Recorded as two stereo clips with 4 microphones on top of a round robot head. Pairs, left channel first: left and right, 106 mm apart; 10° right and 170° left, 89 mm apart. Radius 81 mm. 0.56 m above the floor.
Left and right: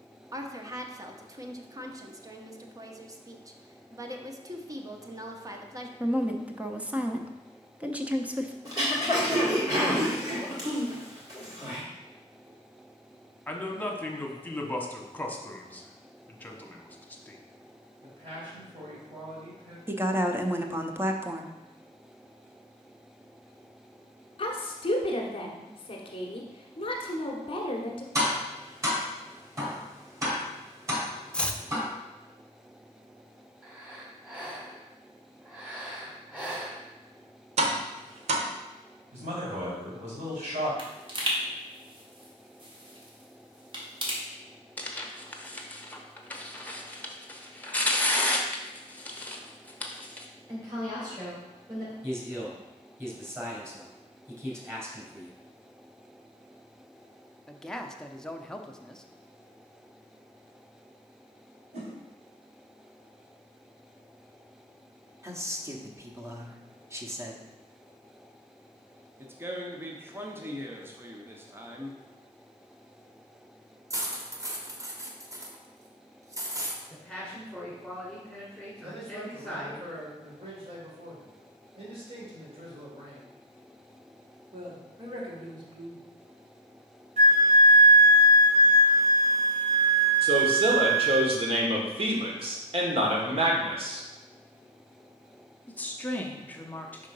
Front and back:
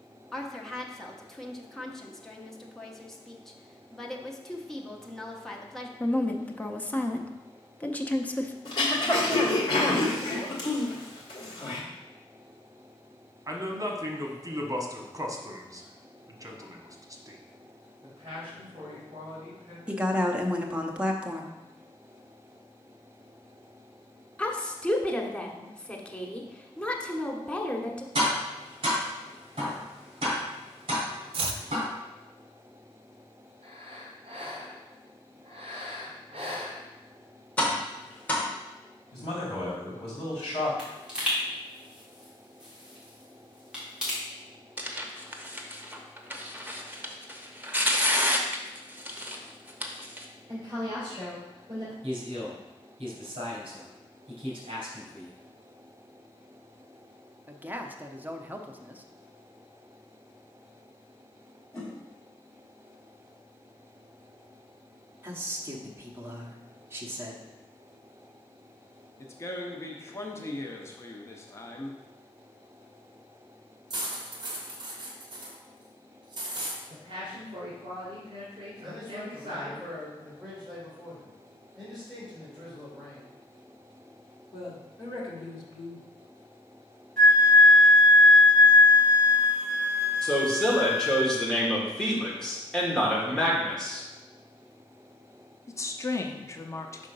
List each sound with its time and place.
0.3 s a woman speaking: 95° right, 0.8 m
6.0 s a woman speaking: 40° right, 0.6 m
8.7 s throat clearing: 40° right, 1.7 m
13.5 s a man speaking: 155° left, 1.2 m
18.0 s a man speaking: 125° right, 3 m
19.9 s a woman speaking: 130° right, 0.6 m
24.4 s a woman speaking: 65° left, 1.2 m
28.1 s tapping: 150° right, 3 m
31.3 s chopping: 170° left, 0.6 m
33.6 s breathing: 170° right, 1.7 m
37.6 s tapping: 85° right, 0.8 m
39.1 s a man speaking: 65° right, 2.5 m
40.8 s a pop: 110° right, 1.8 m
44.8 s tearing paper: 135° left, 0.9 m
50.5 s a woman speaking: 140° right, 3 m
52.0 s a man speaking: 155° right, 3 m
57.5 s a man speaking: 165° left, 0.6 m
61.7 s a whoosh: 75° right, 1.8 m
65.2 s a man speaking: 140° right, 1.1 m
69.2 s a man speaking: 40° right, 0.8 m
73.9 s cutlery clinking: 150° right, 1.1 m
76.9 s a man speaking: 175° right, 1.8 m
78.8 s a man speaking: 105° right, 2.5 m
84.5 s a woman speaking: 50° right, 1.6 m
87.2 s a flute: 95° right, 1.5 m
90.2 s a man speaking: 95° right, 1.6 m
95.7 s a woman speaking: 25° left, 0.7 m